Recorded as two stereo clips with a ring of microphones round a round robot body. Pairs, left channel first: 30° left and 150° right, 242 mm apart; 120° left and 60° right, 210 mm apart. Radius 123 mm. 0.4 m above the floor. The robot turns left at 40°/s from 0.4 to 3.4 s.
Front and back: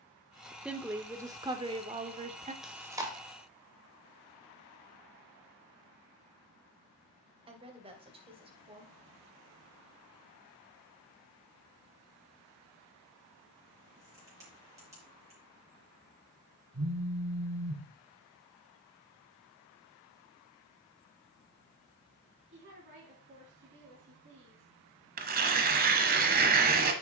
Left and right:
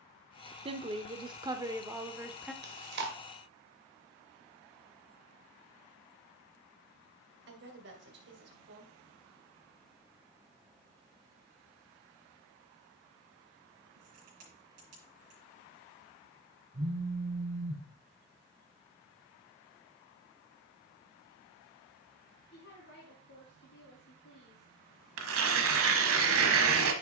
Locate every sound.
0.7 s a woman speaking: 70° right, 0.9 m; by 2.5 s 145° right, 0.9 m
2.6 s chewing: 60° right, 1.8 m; by 3.1 s 80° right, 1.8 m
7.5 s a woman speaking: 85° right, 2.5 m
14.0 s a crack: 70° right, 5 m
16.7 s a phone buzzing: 125° right, 3.5 m
22.5 s a woman speaking: 170° left, 4.5 m
25.2 s tearing paper: 95° right, 1.1 m